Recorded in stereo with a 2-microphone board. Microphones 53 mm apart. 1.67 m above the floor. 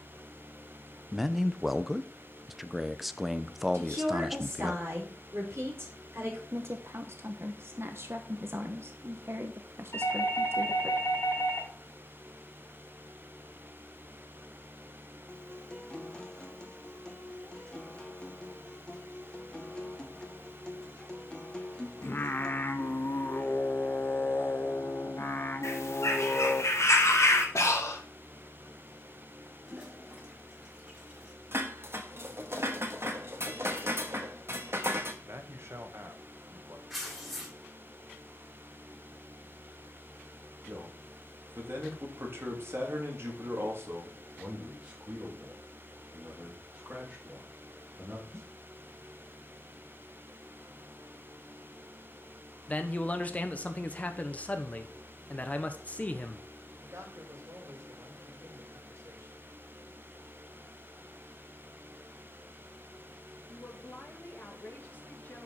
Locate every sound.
1.1 s a man speaking: 5° right (ahead or behind), 0.6 m
3.7 s a woman speaking: 55° right (ahead or behind), 5 m
6.5 s a woman speaking: 55° right (ahead or behind), 1.0 m
9.9 s a doorbell: 65° left (ahead or behind), 3.5 m
15.3 s a guitar: 15° left (ahead or behind), 1.4 m
22.0 s singing: 50° left (ahead or behind), 0.9 m
25.6 s a bird: 70° left (ahead or behind), 2.0 m
27.6 s breathing: 85° left, 2 m
29.6 s a toilet flushing: 25° right (ahead or behind), 5 m
31.5 s dishes clattering: 55° right (ahead or behind), 1.4 m
35.2 s a man speaking: 60° right (ahead or behind), 1.4 m
36.9 s tearing paper: 5° right (ahead or behind), 3.5 m
40.7 s a man speaking: 50° right (ahead or behind), 3 m
44.4 s a man speaking: 20° right (ahead or behind), 3.5 m
48.3 s a snare drum: 65° right (ahead or behind), 5.5 m
52.7 s a man speaking: 30° left (ahead or behind), 1.0 m
56.8 s a man speaking: 85° right, 3 m
63.5 s a woman speaking: 35° left (ahead or behind), 1.9 m